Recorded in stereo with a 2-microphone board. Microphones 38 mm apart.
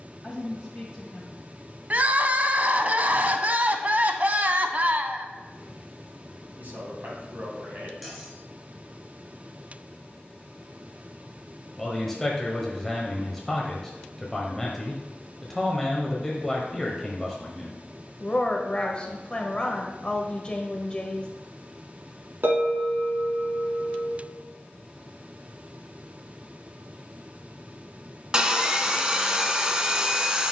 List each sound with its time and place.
0.2 s a woman speaking: 20° right (ahead or behind), 1.9 m
1.9 s crying: 45° right (ahead or behind), 0.6 m
6.6 s a man speaking: 55° right (ahead or behind), 2 m
8.0 s cutlery clinking: 10° right (ahead or behind), 3 m
11.8 s a man speaking: 5° left (ahead or behind), 1.1 m
18.2 s a woman speaking: 25° left (ahead or behind), 1.2 m
22.4 s a bell: 70° right (ahead or behind), 1.8 m
28.3 s sawing: 20° right (ahead or behind), 0.7 m